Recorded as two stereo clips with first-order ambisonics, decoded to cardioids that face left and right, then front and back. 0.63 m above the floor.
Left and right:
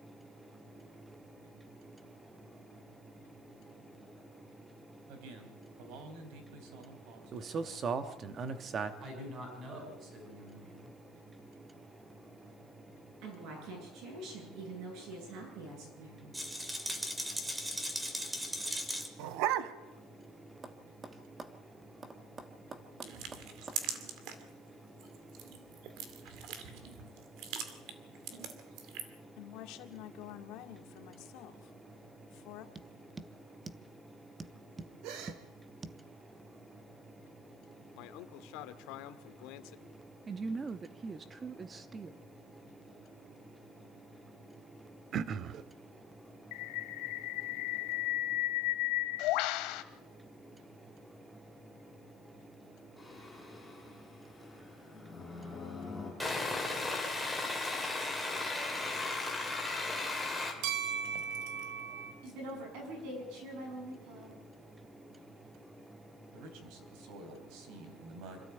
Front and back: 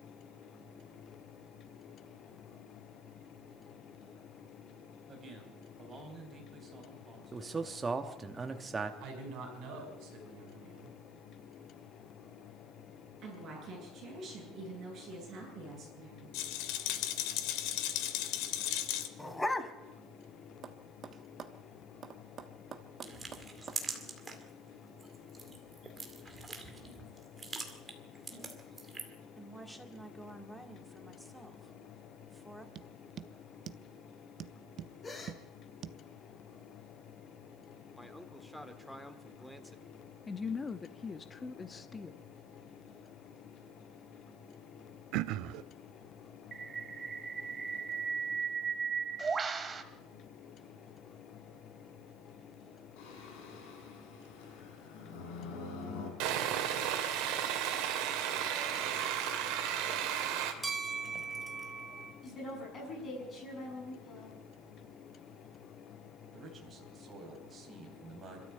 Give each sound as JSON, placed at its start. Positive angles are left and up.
{"t": 5.1, "sound": "a man speaking", "azimuth_deg": -110, "distance_m": 4.0}
{"t": 7.3, "sound": "a man speaking", "azimuth_deg": -120, "distance_m": 0.8}
{"t": 9.0, "sound": "a man speaking", "azimuth_deg": -145, "distance_m": 5.5}
{"t": 13.2, "sound": "a woman speaking", "azimuth_deg": -120, "distance_m": 9.5}
{"t": 16.3, "sound": "a rattle", "azimuth_deg": -10, "distance_m": 1.7}
{"t": 19.2, "sound": "a dog barking", "azimuth_deg": -85, "distance_m": 0.9}
{"t": 20.6, "sound": "tapping", "azimuth_deg": -145, "distance_m": 1.2}
{"t": 23.0, "sound": "crushing", "azimuth_deg": -105, "distance_m": 2.0}
{"t": 29.4, "sound": "a woman speaking", "azimuth_deg": 90, "distance_m": 1.9}
{"t": 32.8, "sound": "tapping", "azimuth_deg": -155, "distance_m": 0.6}
{"t": 35.0, "sound": "a gasp", "azimuth_deg": -75, "distance_m": 1.8}
{"t": 38.0, "sound": "a man speaking", "azimuth_deg": 90, "distance_m": 1.5}
{"t": 40.3, "sound": "a woman speaking", "azimuth_deg": -55, "distance_m": 0.6}
{"t": 45.1, "sound": "throat clearing", "azimuth_deg": -145, "distance_m": 0.6}
{"t": 46.5, "sound": "a bird", "azimuth_deg": 110, "distance_m": 0.9}
{"t": 53.0, "sound": "singing", "azimuth_deg": 0, "distance_m": 6.5}
{"t": 56.2, "sound": "sawing", "azimuth_deg": 180, "distance_m": 2.5}
{"t": 60.6, "sound": "a bell", "azimuth_deg": -100, "distance_m": 1.8}
{"t": 62.2, "sound": "a woman speaking", "azimuth_deg": -70, "distance_m": 7.0}
{"t": 66.3, "sound": "a man speaking", "azimuth_deg": -115, "distance_m": 3.0}